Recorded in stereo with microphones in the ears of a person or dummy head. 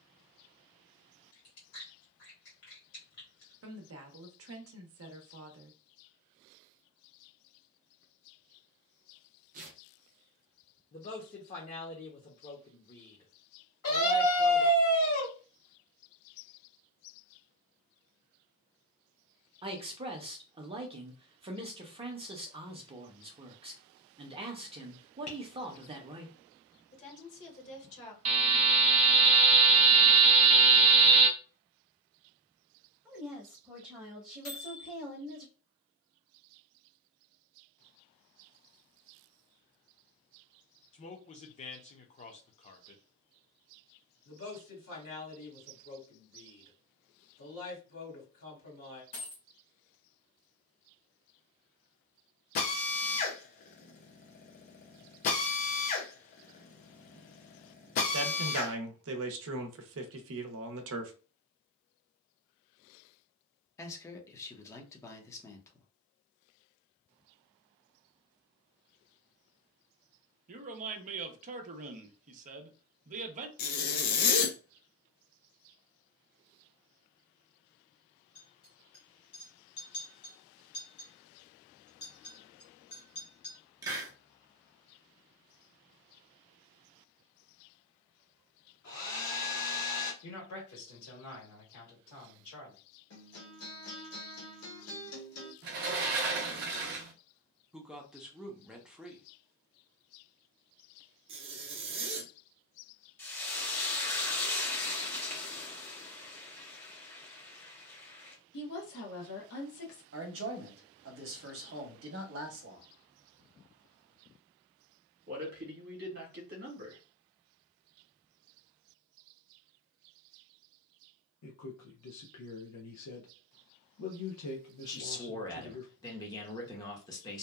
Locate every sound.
1.3 s chewing: 60° left (ahead or behind), 1.6 m
3.6 s a woman speaking: 60° right (ahead or behind), 0.7 m
9.5 s tearing paper: 35° right (ahead or behind), 0.6 m
10.9 s a man speaking: 30° left (ahead or behind), 0.6 m
13.8 s a scream: 75° left (ahead or behind), 1.5 m
19.6 s a man speaking: 25° right (ahead or behind), 0.6 m
25.3 s tapping: 40° left (ahead or behind), 0.9 m
26.9 s a woman speaking: 40° left (ahead or behind), 1.2 m
28.2 s a buzzer: 35° right (ahead or behind), 1.3 m
33.0 s a woman speaking: 10° right (ahead or behind), 0.6 m
34.5 s a microwave: 75° left (ahead or behind), 1.2 m
40.9 s a man speaking: 30° left (ahead or behind), 0.6 m
44.2 s a man speaking: 70° left (ahead or behind), 1.7 m
49.1 s a dropped coin: 25° left (ahead or behind), 1.2 m
52.5 s a drill: 40° left (ahead or behind), 0.8 m
58.1 s a man speaking: 70° right (ahead or behind), 0.7 m
63.8 s a man speaking: 15° left (ahead or behind), 0.7 m
70.5 s a man speaking: 40° right (ahead or behind), 0.6 m
73.6 s a zipper: 45° left (ahead or behind), 0.7 m
78.3 s a clink: 25° left (ahead or behind), 0.7 m
83.8 s a hiss: 20° right (ahead or behind), 0.7 m
88.8 s a hair dryer: 60° left (ahead or behind), 1.5 m
90.2 s a man speaking: 75° left (ahead or behind), 1.4 m
93.1 s a guitar: 75° left (ahead or behind), 1.4 m
95.6 s a sliding door: 50° right (ahead or behind), 0.6 m
97.7 s a woman speaking: 5° right (ahead or behind), 0.5 m
101.3 s a zipper: 30° right (ahead or behind), 0.8 m
103.2 s frying: 10° left (ahead or behind), 0.6 m
108.5 s a woman speaking: 55° left (ahead or behind), 0.8 m
110.1 s a man speaking: 55° right (ahead or behind), 0.9 m
115.3 s a man speaking: 45° right (ahead or behind), 1.0 m
121.4 s a man speaking: 85° left, 0.6 m
124.9 s a man speaking: 20° left (ahead or behind), 0.8 m